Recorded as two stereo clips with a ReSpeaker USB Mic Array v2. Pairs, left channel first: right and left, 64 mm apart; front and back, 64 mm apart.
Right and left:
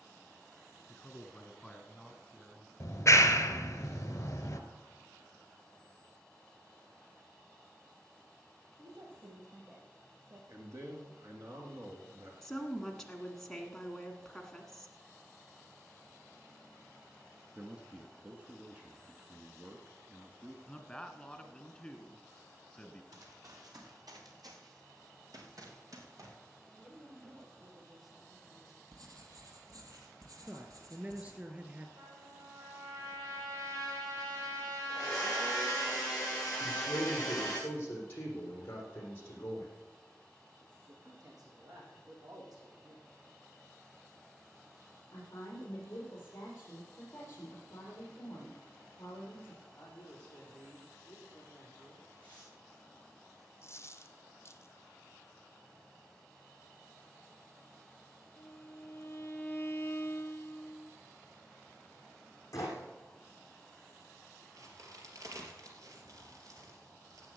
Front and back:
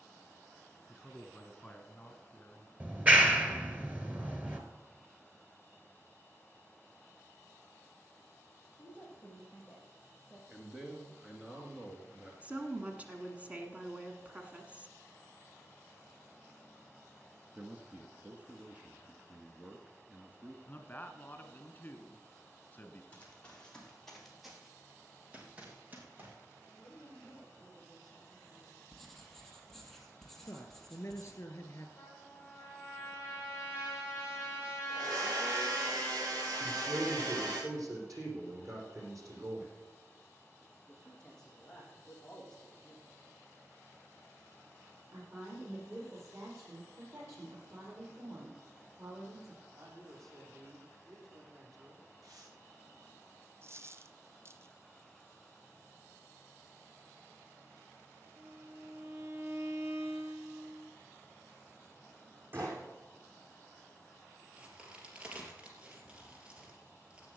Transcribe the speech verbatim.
Because it's very quiet now here. And then I now know that so much I would say by way of preface. There must be a close relation between work and the fruit. And a fat lot of them too, said the But the minister had had he cleared his place at a table and got things to going. I find in the beautiful statue perfection of bodily form, qualities of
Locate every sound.
0.9 s a man speaking: 75° right, 1.6 m; by 2.7 s 30° left, 1.7 m
2.8 s a clap: 120° right, 1.6 m
8.8 s a woman speaking: 95° left, 6 m
10.5 s a man speaking: 105° left, 2.5 m
12.4 s a woman speaking: 160° right, 1.6 m
17.6 s a man speaking: 140° left, 1.3 m
20.7 s a man speaking: 25° right, 1.2 m
23.1 s running footsteps: 65° left, 4.5 m; by 26.4 s 120° left, 5.5 m
26.7 s a woman speaking: 85° left, 7.5 m
28.9 s writing: 85° left, 2.5 m
30.4 s a woman speaking: 30° left, 2.5 m
32.0 s a trumpet: 70° left, 5 m
34.9 s a blender: 165° right, 4 m
36.6 s a man speaking: 145° right, 5.5 m
40.9 s a man speaking: 80° left, 7.5 m
45.1 s a woman speaking: 145° right, 4.5 m
49.8 s a man speaking: 155° right, 5.5 m
52.2 s tearing paper: 160° right, 5.5 m
53.6 s a dropped coin: 135° right, 1.0 m
58.4 s a violin: 145° right, 1.6 m
62.5 s a gunshot: 125° right, 8 m
64.6 s a crack: 110° left, 3 m